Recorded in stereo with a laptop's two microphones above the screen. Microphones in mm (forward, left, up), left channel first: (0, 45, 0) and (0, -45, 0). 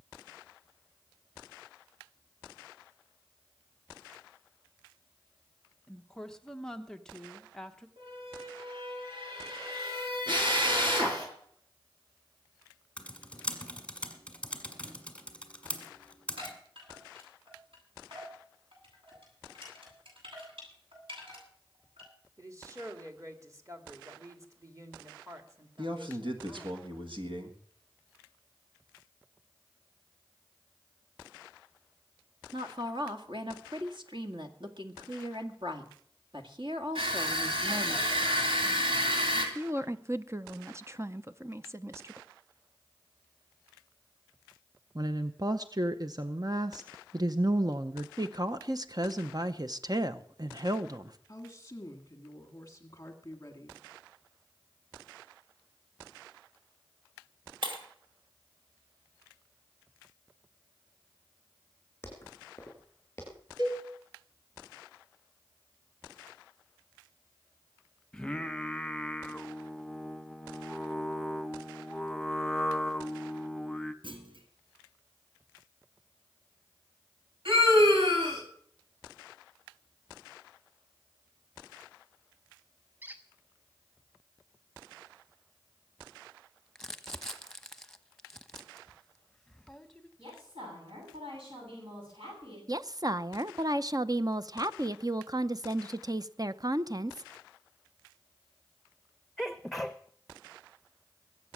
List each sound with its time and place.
5.9 s a woman speaking: 5° left (ahead or behind), 0.9 m
8.0 s a squeak: 65° right (ahead or behind), 9 m
10.3 s a drill: 60° right (ahead or behind), 9 m
13.0 s typing on a keyboard: 15° left (ahead or behind), 1.7 m
16.4 s a chime: 65° right (ahead or behind), 9.5 m
22.4 s a woman speaking: 35° right (ahead or behind), 2.5 m
25.8 s a man speaking: 65° right (ahead or behind), 1.6 m
32.5 s a woman speaking: 65° right (ahead or behind), 2 m
37.0 s crushing: 80° right, 3 m
39.5 s a woman speaking: 30° right (ahead or behind), 0.6 m
45.0 s a woman speaking: 45° right (ahead or behind), 0.6 m
48.2 s a woman speaking: 45° right (ahead or behind), 0.8 m
51.3 s a woman speaking: 35° left (ahead or behind), 1.9 m
57.6 s breaking glass: 65° right (ahead or behind), 2.5 m
62.0 s footsteps: 25° left (ahead or behind), 3.5 m
63.6 s a cowbell: 50° right (ahead or behind), 2.5 m
68.1 s singing: 5° left (ahead or behind), 1.0 m
74.0 s a clunk: 65° right (ahead or behind), 2.5 m
77.5 s a scream: 75° right (ahead or behind), 8.5 m
83.0 s a squeak: 20° right (ahead or behind), 0.9 m
86.8 s crumpling: 5° left (ahead or behind), 1.0 m
90.2 s a woman speaking: 80° right, 8 m
92.7 s a woman speaking: 45° right (ahead or behind), 0.6 m
99.4 s a sneeze: centre (ahead or behind), 0.8 m